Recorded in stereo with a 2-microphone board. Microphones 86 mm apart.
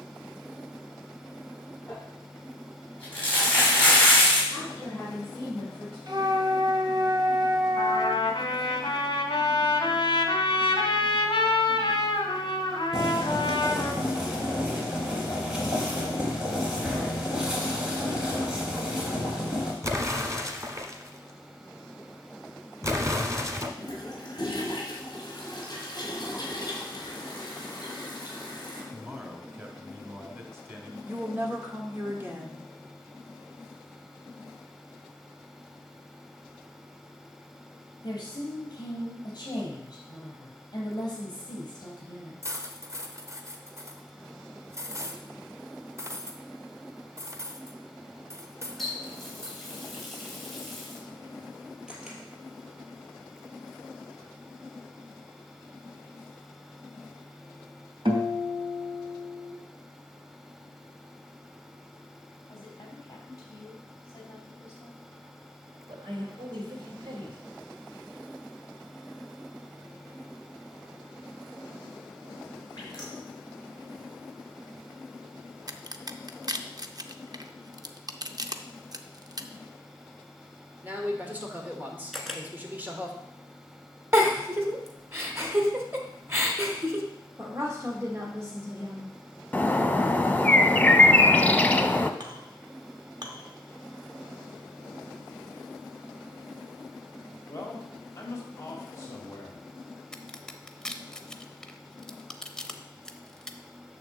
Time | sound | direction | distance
1.9 | crumpling | 20° left (ahead or behind) | 4.5 m
4.5 | a woman speaking | 15° left (ahead or behind) | 4.5 m
6.1 | a flute | 55° right (ahead or behind) | 1.1 m
7.8 | a trumpet | 70° left (ahead or behind) | 1.3 m
12.9 | boiling | 5° right (ahead or behind) | 3 m
19.8 | an explosion | 40° right (ahead or behind) | 1.1 m
23.8 | a toilet flushing | 50° left (ahead or behind) | 3 m
28.9 | a man speaking | 30° right (ahead or behind) | 1.4 m
31.1 | a woman speaking | 25° right (ahead or behind) | 1.5 m
38.0 | a woman speaking | 50° left (ahead or behind) | 4 m
42.4 | cutlery clinking | 35° right (ahead or behind) | 1.0 m
48.8 | a running tap | centre (ahead or behind) | 2 m
51.9 | a camera shutter | 10° right (ahead or behind) | 3 m
58.0 | a guitar | 80° right | 3 m
62.5 | a woman speaking | 40° left (ahead or behind) | 3.5 m
65.9 | a man speaking | 70° right (ahead or behind) | 3 m
72.8 | dripping | 50° left (ahead or behind) | 4 m
75.7 | a crack | 45° right (ahead or behind) | 0.5 m
80.8 | a man speaking | 20° right (ahead or behind) | 1.7 m
82.1 | a camera shutter | centre (ahead or behind) | 1.3 m
84.1 | a giggle | 30° right (ahead or behind) | 1.3 m
87.4 | a woman speaking | 30° right (ahead or behind) | 1.4 m
89.5 | a bird | 15° left (ahead or behind) | 0.6 m
92.2 | a clink | 55° right (ahead or behind) | 1.2 m
97.5 | a man speaking | 35° left (ahead or behind) | 1.6 m
100.1 | a crack | 10° left (ahead or behind) | 0.6 m